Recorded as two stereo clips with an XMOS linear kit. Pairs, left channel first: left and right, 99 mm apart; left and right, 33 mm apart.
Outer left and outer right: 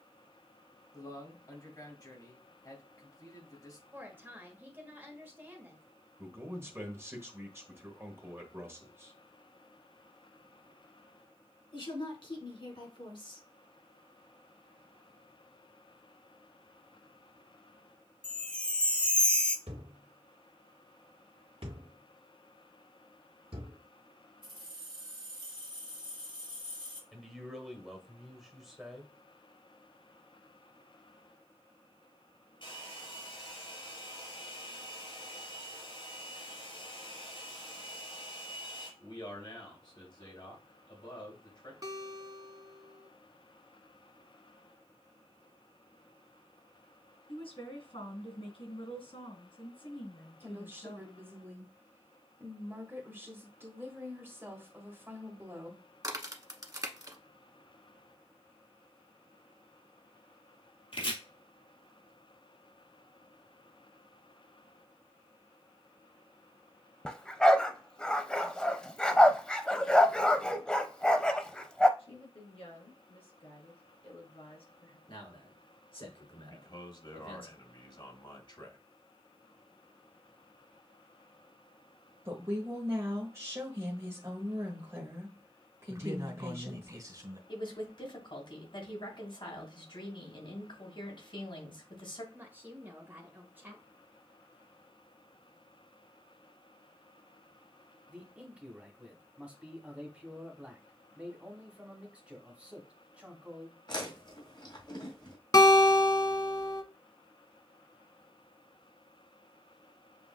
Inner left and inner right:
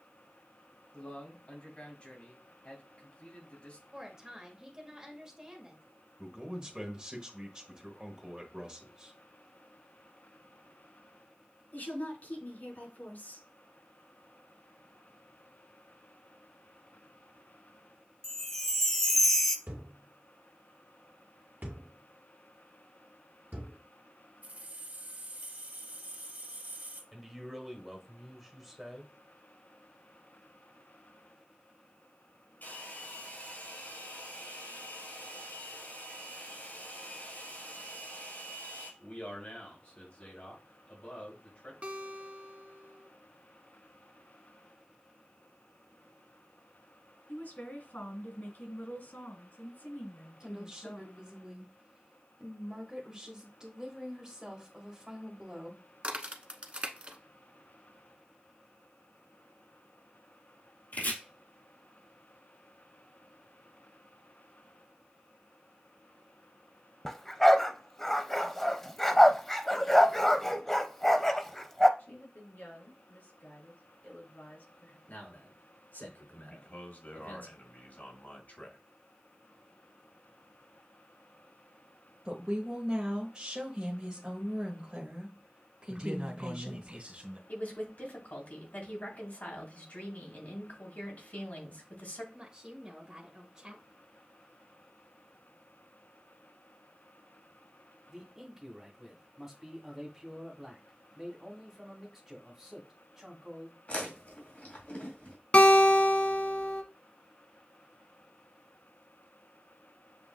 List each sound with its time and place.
0.9 s a man speaking: 40° left (ahead or behind), 2 m
3.9 s a woman speaking: 20° right (ahead or behind), 1.5 m
6.2 s a man speaking: 25° right (ahead or behind), 1.1 m
11.7 s a woman speaking: 60° left (ahead or behind), 4 m
18.2 s a chime: 10° left (ahead or behind), 0.7 m
19.7 s a thud: 80° right, 1.6 m
24.4 s keys jangling: 55° right (ahead or behind), 1.2 m
27.1 s a man speaking: centre (ahead or behind), 1.3 m
32.6 s a hair dryer: 55° left (ahead or behind), 3.5 m
39.0 s a man speaking: 50° left (ahead or behind), 2.5 m
41.8 s a guitar: 40° right (ahead or behind), 1.0 m
47.3 s a woman speaking: 70° left (ahead or behind), 3 m
50.4 s a woman speaking: 25° right (ahead or behind), 1.4 m
56.0 s a crack: 35° right (ahead or behind), 0.9 m
60.9 s chopping: 65° left (ahead or behind), 2.5 m
67.0 s a dog barking: 10° left (ahead or behind), 0.6 m
72.0 s a woman speaking: 75° left (ahead or behind), 3 m
75.1 s a man speaking: 70° left (ahead or behind), 3.5 m
76.5 s a man speaking: 55° left (ahead or behind), 1.6 m
82.2 s a woman speaking: 30° right (ahead or behind), 1.2 m
85.9 s a man speaking: 40° right (ahead or behind), 2 m
87.5 s a woman speaking: 55° left (ahead or behind), 2.5 m
92.3 s a woman speaking: 20° right (ahead or behind), 1.0 m
98.1 s a man speaking: 10° right (ahead or behind), 1.1 m
103.9 s chewing: 50° left (ahead or behind), 2 m
105.5 s a guitar: 40° left (ahead or behind), 0.8 m